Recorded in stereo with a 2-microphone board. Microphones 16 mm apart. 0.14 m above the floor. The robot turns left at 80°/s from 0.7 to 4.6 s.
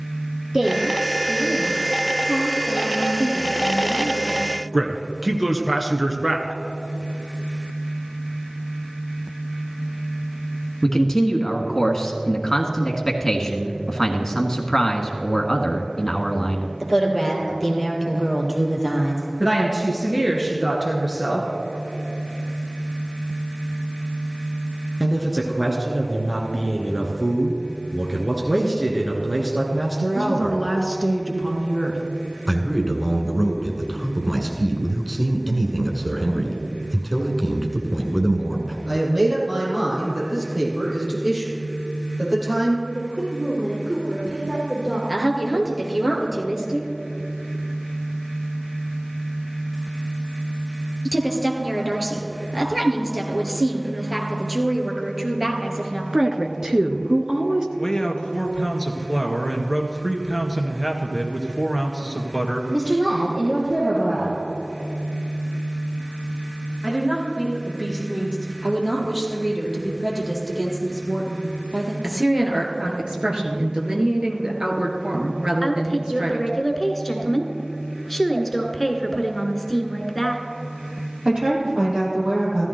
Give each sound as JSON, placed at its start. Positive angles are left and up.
{"t": 0.5, "sound": "a woman speaking", "azimuth_deg": -155, "distance_m": 3.0}
{"t": 4.7, "sound": "a man speaking", "side_deg": -50, "distance_m": 1.5}
{"t": 10.8, "sound": "a man speaking", "side_deg": 20, "distance_m": 1.4}
{"t": 16.8, "sound": "a woman speaking", "side_deg": 5, "distance_m": 3.0}
{"t": 19.4, "sound": "a woman speaking", "side_deg": -50, "distance_m": 2.0}
{"t": 25.0, "sound": "a man speaking", "side_deg": -30, "distance_m": 1.8}
{"t": 30.1, "sound": "a woman speaking", "side_deg": 25, "distance_m": 2.0}
{"t": 32.5, "sound": "a man speaking", "side_deg": 15, "distance_m": 1.9}
{"t": 38.9, "sound": "a man speaking", "side_deg": -70, "distance_m": 5.0}
{"t": 42.9, "sound": "a woman speaking", "side_deg": -40, "distance_m": 3.5}
{"t": 45.1, "sound": "a woman speaking", "side_deg": -20, "distance_m": 3.0}
{"t": 51.0, "sound": "a woman speaking", "side_deg": -10, "distance_m": 2.5}
{"t": 56.1, "sound": "a woman speaking", "side_deg": -35, "distance_m": 1.6}
{"t": 57.8, "sound": "a man speaking", "side_deg": 35, "distance_m": 1.8}
{"t": 62.7, "sound": "a woman speaking", "side_deg": -20, "distance_m": 3.5}
{"t": 66.8, "sound": "a woman speaking", "side_deg": -70, "distance_m": 5.0}
{"t": 68.6, "sound": "a woman speaking", "side_deg": -15, "distance_m": 4.0}
{"t": 72.0, "sound": "a woman speaking", "side_deg": -60, "distance_m": 3.0}
{"t": 75.6, "sound": "a woman speaking", "side_deg": 10, "distance_m": 1.5}
{"t": 81.2, "sound": "a woman speaking", "side_deg": -75, "distance_m": 5.5}